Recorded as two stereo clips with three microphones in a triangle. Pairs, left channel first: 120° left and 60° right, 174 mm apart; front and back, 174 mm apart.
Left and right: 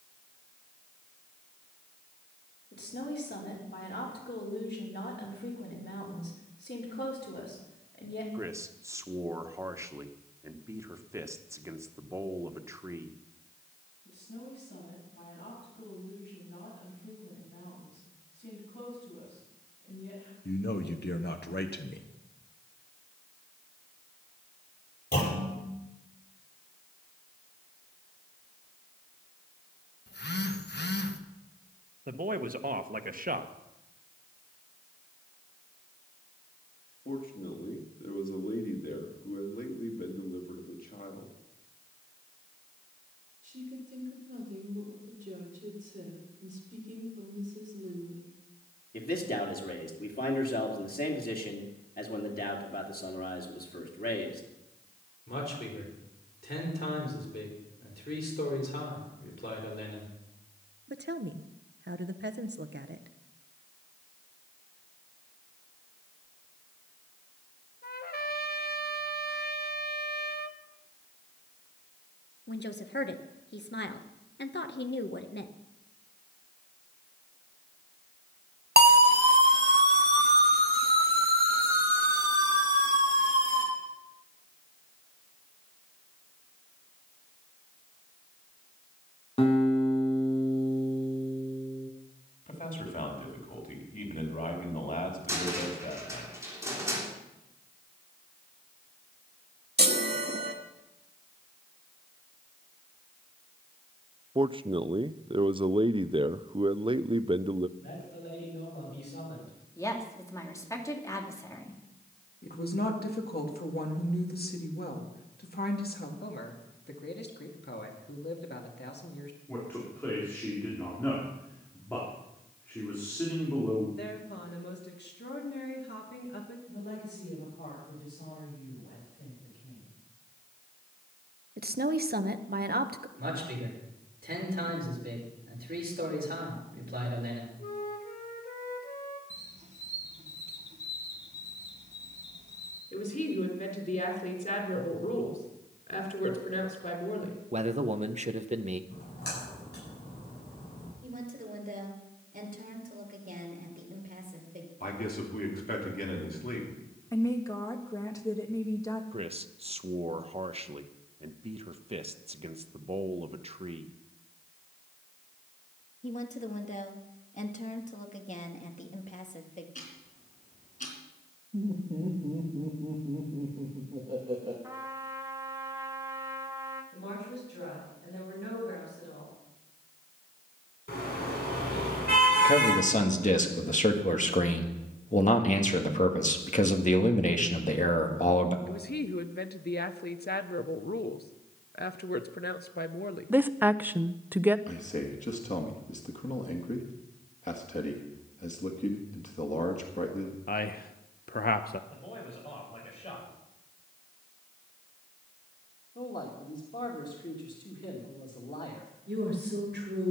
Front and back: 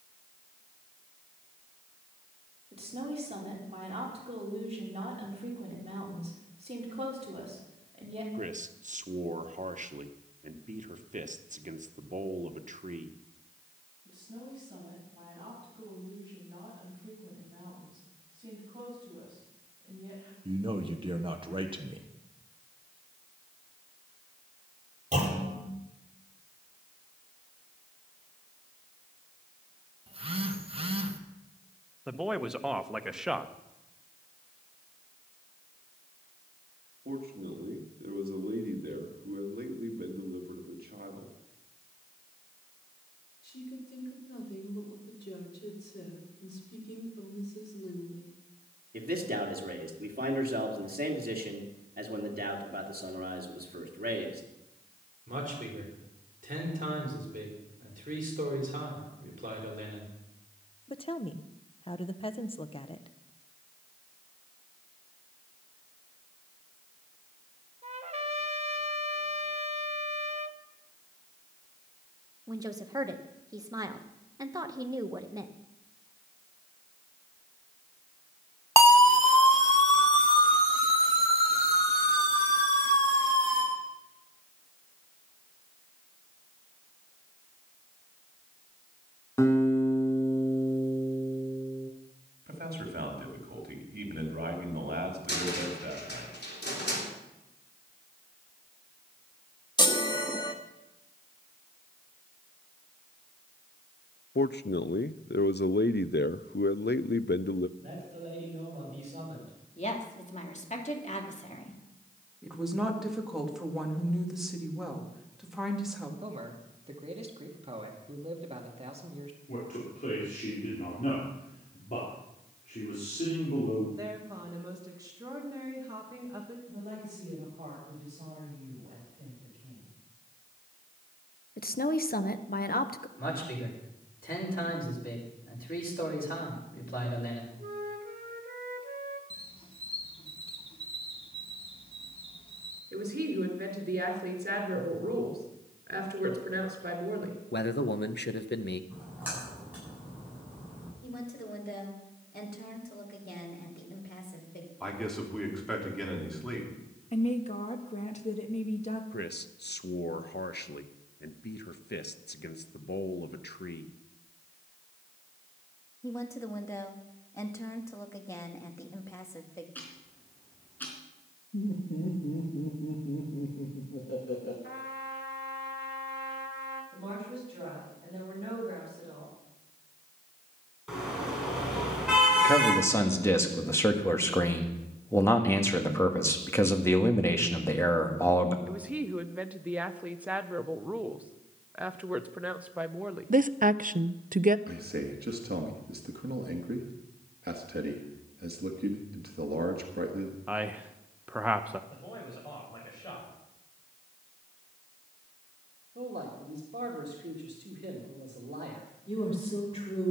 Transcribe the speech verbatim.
The snowy summit, by an optical illusion not unfrequent in mountains, seemed close to us, and yet Gris swore harshly and beat her fists against the bole of a tree. The snowy summit, by an optical illusion not unfrequent in mountains, seemed close to us, and yet... You know you dare not write to me. The boy was off like a shot. Fortunately, there was a lady there who had lately been delivered of a child. She could think of nothing but what the judge had said in speaking of Missus Linley. If this doubt is raised, we find ourselves in the same position as when the doubt about the sunrise was first raised. Much bigger. Ten times as big, and three stories high, replied Elena. But tell me, how do the peasants look at it? When Joseph heard it, he smiled, and thought he knew what it meant. Professor found difficulty even in driving the lads to their bed that night. Fortunately, there was a lady there who had lately been delivered. Let the lady Noma be summoned. Yes, it's my respected adversary. It was not difficult for one who knew the city well to find his home. Homer, the greatest Greek poet who lived about a thousand years. What took place she did not know, but she was sitting below. Thereupon, a most extraordinary hopping up at the legacy of a heart would dishonor you and offend the king. Its snowy summit, by an optical... Much bigger. Ten times as big, and three stories high, replied Elena. It was he who invented the athlete's admirable rules, afterwards pronounced by Morley. Whether the woman should have been me. He went to the window and turned to look again at the impassive figure. I guess if we expect to get any sleep. And may God grant that it may be done. Gris swore harshly and beat her fists against the bole of a tree. He went to the window and turned to look again at the impassive figure. The marsh was dry, and there were no grouse at all. Cover the sun's disk with a circular screen will not answer the purpose because of the illumination of the error all about. It was he who invented the athlete's admirable rules, afterwards pronounced by Morley. This action to get... I say, just tell me, is the colonel angry? Asked Teddy, as looked into the large, brightly... I... perhaps... I... The boy was off like a shot. No light of these barbarous creatures to him who was a liar. You are so true.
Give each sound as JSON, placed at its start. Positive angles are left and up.
{"t": 2.7, "sound": "a woman speaking", "azimuth_deg": 130, "distance_m": 4.5}
{"t": 8.3, "sound": "a man speaking", "azimuth_deg": -135, "distance_m": 1.0}
{"t": 14.1, "sound": "a woman speaking", "azimuth_deg": 115, "distance_m": 9.0}
{"t": 20.4, "sound": "a man speaking", "azimuth_deg": 120, "distance_m": 1.2}
{"t": 25.1, "sound": "a clunk", "azimuth_deg": 135, "distance_m": 9.5}
{"t": 30.1, "sound": "a phone buzzing", "azimuth_deg": 125, "distance_m": 1.1}
{"t": 32.1, "sound": "a man speaking", "azimuth_deg": -95, "distance_m": 0.9}
{"t": 37.0, "sound": "a man speaking", "azimuth_deg": 155, "distance_m": 2.0}
{"t": 43.4, "sound": "a woman speaking", "azimuth_deg": -20, "distance_m": 4.5}
{"t": 48.9, "sound": "a man speaking", "azimuth_deg": 150, "distance_m": 2.5}
{"t": 55.3, "sound": "a man speaking", "azimuth_deg": 145, "distance_m": 4.5}
{"t": 60.9, "sound": "a woman speaking", "azimuth_deg": -60, "distance_m": 0.9}
{"t": 67.8, "sound": "a trumpet", "azimuth_deg": 135, "distance_m": 0.9}
{"t": 72.5, "sound": "a woman speaking", "azimuth_deg": 110, "distance_m": 1.2}
{"t": 78.8, "sound": "a siren", "azimuth_deg": -70, "distance_m": 2.0}
{"t": 89.4, "sound": "a guitar", "azimuth_deg": 70, "distance_m": 2.0}
{"t": 92.5, "sound": "a man speaking", "azimuth_deg": 160, "distance_m": 3.0}
{"t": 95.3, "sound": "a cupboard door", "azimuth_deg": 15, "distance_m": 3.5}
{"t": 99.8, "sound": "a chime", "azimuth_deg": -65, "distance_m": 1.6}
{"t": 104.3, "sound": "a man speaking", "azimuth_deg": 0, "distance_m": 0.5}
{"t": 107.8, "sound": "a man speaking", "azimuth_deg": 135, "distance_m": 7.5}
{"t": 109.8, "sound": "a woman speaking", "azimuth_deg": 45, "distance_m": 2.5}
{"t": 112.4, "sound": "a woman speaking", "azimuth_deg": 95, "distance_m": 2.5}
{"t": 116.2, "sound": "a man speaking", "azimuth_deg": 130, "distance_m": 2.0}
{"t": 119.5, "sound": "a man speaking", "azimuth_deg": 40, "distance_m": 3.5}
{"t": 124.0, "sound": "a woman speaking", "azimuth_deg": 110, "distance_m": 2.0}
{"t": 126.7, "sound": "a woman speaking", "azimuth_deg": 135, "distance_m": 8.5}
{"t": 131.6, "sound": "a woman speaking", "azimuth_deg": -30, "distance_m": 1.0}
{"t": 133.2, "sound": "a man speaking", "azimuth_deg": -30, "distance_m": 5.5}
{"t": 137.6, "sound": "a flute", "azimuth_deg": 150, "distance_m": 2.0}
{"t": 139.3, "sound": "a squeak", "azimuth_deg": -40, "distance_m": 1.7}
{"t": 142.9, "sound": "a woman speaking", "azimuth_deg": 160, "distance_m": 3.5}
{"t": 147.5, "sound": "a man speaking", "azimuth_deg": -10, "distance_m": 0.9}
{"t": 148.9, "sound": "a splash", "azimuth_deg": 100, "distance_m": 9.5}
{"t": 151.0, "sound": "a woman speaking", "azimuth_deg": -20, "distance_m": 4.0}
{"t": 154.8, "sound": "a man speaking", "azimuth_deg": 90, "distance_m": 3.5}
{"t": 157.1, "sound": "a woman speaking", "azimuth_deg": 50, "distance_m": 1.7}
{"t": 159.1, "sound": "a man speaking", "azimuth_deg": -5, "distance_m": 0.9}
{"t": 166.0, "sound": "a woman speaking", "azimuth_deg": 75, "distance_m": 1.7}
{"t": 169.8, "sound": "ticking", "azimuth_deg": 80, "distance_m": 4.0}
{"t": 171.5, "sound": "laughter", "azimuth_deg": 0, "distance_m": 1.9}
{"t": 174.6, "sound": "a trumpet", "azimuth_deg": 15, "distance_m": 1.7}
{"t": 176.9, "sound": "a woman speaking", "azimuth_deg": 125, "distance_m": 8.0}
{"t": 180.9, "sound": "a car horn", "azimuth_deg": 95, "distance_m": 6.0}
{"t": 182.4, "sound": "a man speaking", "azimuth_deg": 75, "distance_m": 1.6}
{"t": 188.7, "sound": "a woman speaking", "azimuth_deg": 100, "distance_m": 0.9}
{"t": 193.3, "sound": "a woman speaking", "azimuth_deg": -140, "distance_m": 0.5}
{"t": 194.7, "sound": "a man speaking", "azimuth_deg": 160, "distance_m": 1.5}
{"t": 200.5, "sound": "a man speaking", "azimuth_deg": 100, "distance_m": 0.6}
{"t": 201.9, "sound": "a man speaking", "azimuth_deg": 65, "distance_m": 5.5}
{"t": 205.9, "sound": "a man speaking", "azimuth_deg": 155, "distance_m": 2.5}
{"t": 209.1, "sound": "a woman speaking", "azimuth_deg": -55, "distance_m": 5.0}